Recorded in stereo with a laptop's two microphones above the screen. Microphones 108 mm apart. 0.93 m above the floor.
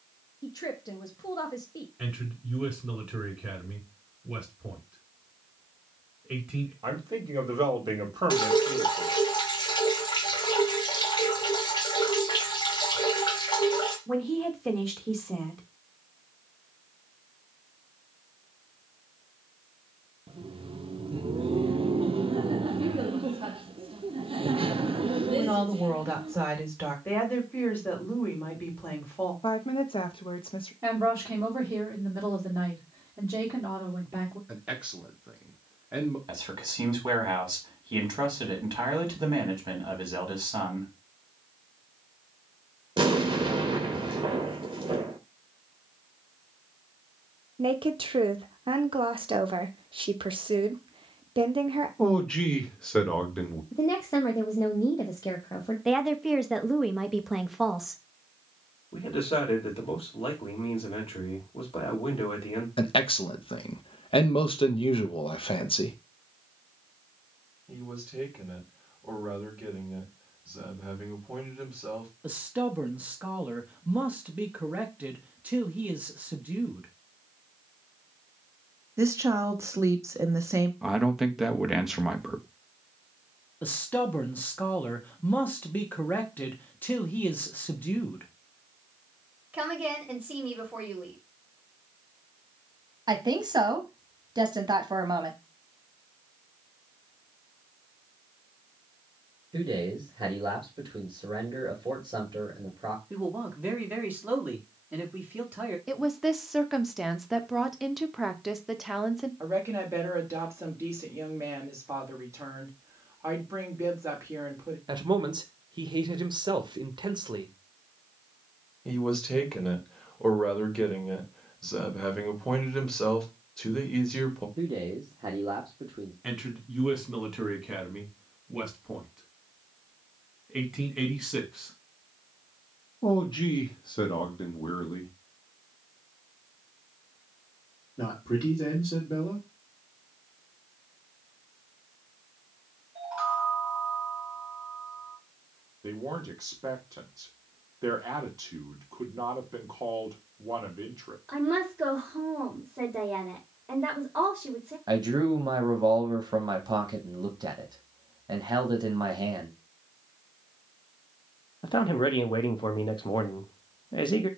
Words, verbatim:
He tripped and was pulled off his feet. Entered U S Military Academy, West Point. eighteen... I'm thinking of developing a permanent vehicle. When he had finished, he said, when all the world outside is dark, they had their fears that Louis might be playing fall. Five minutes afterwards, Mister Ambrosch came over here in the middle of the night, and Jake and Otto went back. An excellent thing. And as for Kasim's warehouse, he entrusted it entirely to the management of his eldest son. Naked truth, unglossed over, she pursued, bending her... Oh, gee, said Ogden. The next summer there was no need of a scarecrow, for they had their fears that Louis might be playing false. We had decided that the most likely means of entry was by a window at the end. An excellent thing, and most unusual, I fancy. He was taking it, or rather getting it, Zeb having appointed himself... A stubborn scholar must be corrected till he is subdued. This child sleeps in the same... I don't think that would answer my purpose. A stubborn scholar must be corrected till he is subdued. Come again and see me before you leave. I think so. Destin thought for a moment. Two days had elapsed between the surrender of Fort Sumter and the pro... We will walk very, very slowly. And if we feel tired... It was this circumstance that brought into practice the talents and... I reckon I better adopt some decent young man, his father returned. I'd bring Bibbs up here and put... At moments, he hated himself intensely. He was taking it, or rather getting it, Zeb having appointed himself to the easier... Po Two days had elapsed between... Entered U S Military Academy, West Point. eighteen eighty-six. Oh, gee, said Ogden wearily. Not pretty then, said Bella. They weren't expectant. Their attitude could not have been called one of interest. I must go home, said Diana, and that was all she would say. I drew my revolver from my pocket and looked at it, and held it in my hand. I found him ready and waiting for me next morning. I was eager.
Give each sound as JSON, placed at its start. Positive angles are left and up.
{"t": 0.4, "sound": "a woman speaking", "side_deg": 40, "distance_m": 0.7}
{"t": 2.0, "sound": "a man speaking", "side_deg": -15, "distance_m": 3.0}
{"t": 6.8, "sound": "a man speaking", "side_deg": -45, "distance_m": 2.0}
{"t": 8.3, "sound": "dripping", "side_deg": 45, "distance_m": 1.0}
{"t": 14.1, "sound": "a woman speaking", "side_deg": 0, "distance_m": 1.5}
{"t": 20.3, "sound": "laughter", "side_deg": -65, "distance_m": 0.5}
{"t": 25.4, "sound": "a woman speaking", "side_deg": -25, "distance_m": 2.5}
{"t": 27.1, "sound": "a woman speaking", "side_deg": 20, "distance_m": 1.4}
{"t": 29.4, "sound": "a woman speaking", "side_deg": 60, "distance_m": 0.6}
{"t": 30.8, "sound": "a woman speaking", "side_deg": -30, "distance_m": 2.5}
{"t": 34.5, "sound": "a man speaking", "side_deg": -10, "distance_m": 0.7}
{"t": 36.3, "sound": "a man speaking", "side_deg": -45, "distance_m": 2.0}
{"t": 43.0, "sound": "an explosion", "side_deg": -55, "distance_m": 1.1}
{"t": 47.6, "sound": "a woman speaking", "side_deg": -60, "distance_m": 0.7}
{"t": 52.0, "sound": "a man speaking", "side_deg": 5, "distance_m": 1.4}
{"t": 53.7, "sound": "a woman speaking", "side_deg": 35, "distance_m": 0.6}
{"t": 55.9, "sound": "a woman speaking", "side_deg": -5, "distance_m": 0.8}
{"t": 58.9, "sound": "a man speaking", "side_deg": 70, "distance_m": 1.5}
{"t": 62.8, "sound": "a man speaking", "side_deg": 65, "distance_m": 0.5}
{"t": 67.7, "sound": "a man speaking", "side_deg": -10, "distance_m": 2.5}
{"t": 72.2, "sound": "a man speaking", "side_deg": -15, "distance_m": 1.0}
{"t": 79.0, "sound": "a woman speaking", "side_deg": -30, "distance_m": 0.9}
{"t": 80.8, "sound": "a man speaking", "side_deg": -5, "distance_m": 0.9}
{"t": 83.6, "sound": "a man speaking", "side_deg": 15, "distance_m": 0.8}
{"t": 89.5, "sound": "a woman speaking", "side_deg": -15, "distance_m": 2.5}
{"t": 93.1, "sound": "a woman speaking", "side_deg": -45, "distance_m": 0.8}
{"t": 99.5, "sound": "a man speaking", "side_deg": -50, "distance_m": 3.0}
{"t": 103.1, "sound": "a man speaking", "side_deg": -20, "distance_m": 1.7}
{"t": 105.9, "sound": "a woman speaking", "side_deg": 0, "distance_m": 0.6}
{"t": 109.4, "sound": "a woman speaking", "side_deg": -30, "distance_m": 1.8}
{"t": 114.9, "sound": "a man speaking", "side_deg": -50, "distance_m": 0.6}
{"t": 118.8, "sound": "a man speaking", "side_deg": 5, "distance_m": 1.0}
{"t": 124.6, "sound": "a man speaking", "side_deg": -45, "distance_m": 0.9}
{"t": 126.2, "sound": "a man speaking", "side_deg": -5, "distance_m": 1.2}
{"t": 133.0, "sound": "a man speaking", "side_deg": 50, "distance_m": 0.8}
{"t": 138.0, "sound": "a man speaking", "side_deg": 45, "distance_m": 1.5}
{"t": 142.9, "sound": "a chime", "side_deg": -15, "distance_m": 3.0}
{"t": 145.8, "sound": "a man speaking", "side_deg": -40, "distance_m": 1.0}
{"t": 151.3, "sound": "a woman speaking", "side_deg": -20, "distance_m": 2.5}
{"t": 154.9, "sound": "a man speaking", "side_deg": -45, "distance_m": 0.9}
{"t": 161.6, "sound": "a man speaking", "side_deg": 50, "distance_m": 0.7}